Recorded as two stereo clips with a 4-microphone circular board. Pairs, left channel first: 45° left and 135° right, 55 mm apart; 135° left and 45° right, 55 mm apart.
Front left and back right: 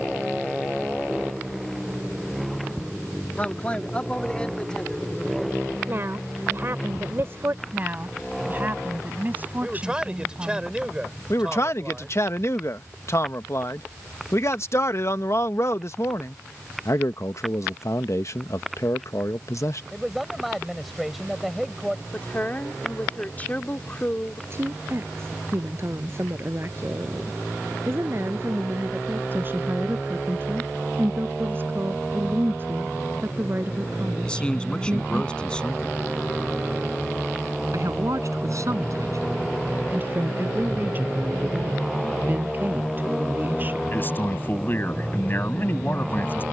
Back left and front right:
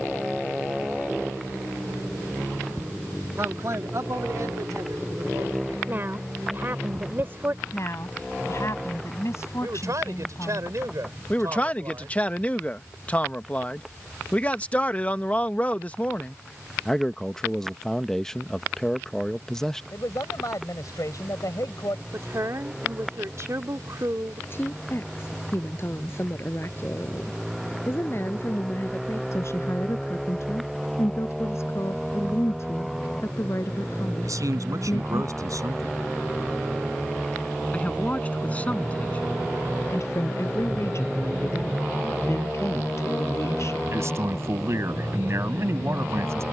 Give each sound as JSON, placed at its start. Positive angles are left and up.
{"t": 3.4, "sound": "a man speaking", "azimuth_deg": -15}
{"t": 5.9, "sound": "a woman speaking", "azimuth_deg": -90}
{"t": 7.7, "sound": "a woman speaking", "azimuth_deg": 165}
{"t": 9.6, "sound": "a man speaking", "azimuth_deg": -60}
{"t": 11.3, "sound": "a man speaking", "azimuth_deg": 75}
{"t": 16.9, "sound": "a man speaking", "azimuth_deg": 55}
{"t": 19.9, "sound": "a man speaking", "azimuth_deg": 135}
{"t": 22.1, "sound": "a woman speaking", "azimuth_deg": -15}
{"t": 24.5, "sound": "a woman speaking", "azimuth_deg": 180}
{"t": 29.3, "sound": "a woman speaking", "azimuth_deg": 170}
{"t": 34.2, "sound": "a man speaking", "azimuth_deg": -30}
{"t": 37.7, "sound": "a man speaking", "azimuth_deg": -160}
{"t": 39.9, "sound": "a woman speaking", "azimuth_deg": 170}
{"t": 43.9, "sound": "a man speaking", "azimuth_deg": -10}